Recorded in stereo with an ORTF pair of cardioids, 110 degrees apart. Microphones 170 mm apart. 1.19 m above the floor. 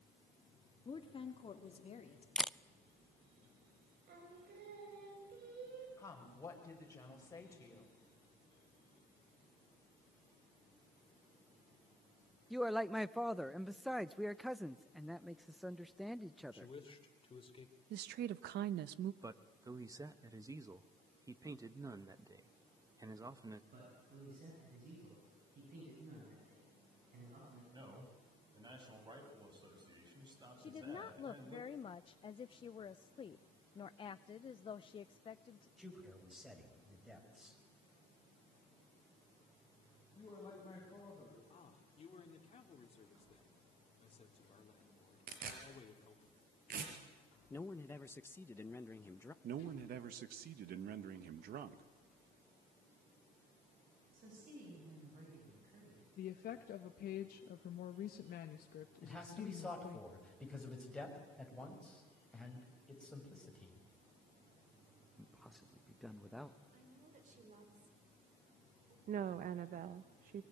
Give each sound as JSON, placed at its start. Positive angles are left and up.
{"t": 0.8, "sound": "a woman speaking", "azimuth_deg": 25, "distance_m": 2.5}
{"t": 2.4, "sound": "a camera shutter", "azimuth_deg": 5, "distance_m": 0.5}
{"t": 4.1, "sound": "singing", "azimuth_deg": -65, "distance_m": 6.5}
{"t": 6.0, "sound": "a woman speaking", "azimuth_deg": 15, "distance_m": 7.0}
{"t": 12.5, "sound": "a man speaking", "azimuth_deg": 0, "distance_m": 0.8}
{"t": 16.5, "sound": "a man speaking", "azimuth_deg": 30, "distance_m": 3.5}
{"t": 17.9, "sound": "a woman speaking", "azimuth_deg": -70, "distance_m": 1.0}
{"t": 19.2, "sound": "a man speaking", "azimuth_deg": -20, "distance_m": 1.2}
{"t": 23.7, "sound": "a man speaking", "azimuth_deg": -50, "distance_m": 8.5}
{"t": 27.7, "sound": "a man speaking", "azimuth_deg": -25, "distance_m": 6.5}
{"t": 30.6, "sound": "a woman speaking", "azimuth_deg": 30, "distance_m": 0.6}
{"t": 35.8, "sound": "a man speaking", "azimuth_deg": -5, "distance_m": 6.0}
{"t": 40.1, "sound": "a man speaking", "azimuth_deg": 20, "distance_m": 7.5}
{"t": 41.5, "sound": "a man speaking", "azimuth_deg": 35, "distance_m": 4.0}
{"t": 45.3, "sound": "tearing paper", "azimuth_deg": -55, "distance_m": 4.5}
{"t": 47.5, "sound": "a man speaking", "azimuth_deg": 10, "distance_m": 0.8}
{"t": 49.4, "sound": "a man speaking", "azimuth_deg": -60, "distance_m": 1.7}
{"t": 54.1, "sound": "a woman speaking", "azimuth_deg": -50, "distance_m": 8.0}
{"t": 56.2, "sound": "a woman speaking", "azimuth_deg": 60, "distance_m": 1.5}
{"t": 59.0, "sound": "a man speaking", "azimuth_deg": 5, "distance_m": 7.0}
{"t": 65.2, "sound": "a man speaking", "azimuth_deg": 0, "distance_m": 1.3}
{"t": 66.7, "sound": "a woman speaking", "azimuth_deg": -45, "distance_m": 5.5}
{"t": 69.1, "sound": "a woman speaking", "azimuth_deg": -50, "distance_m": 1.0}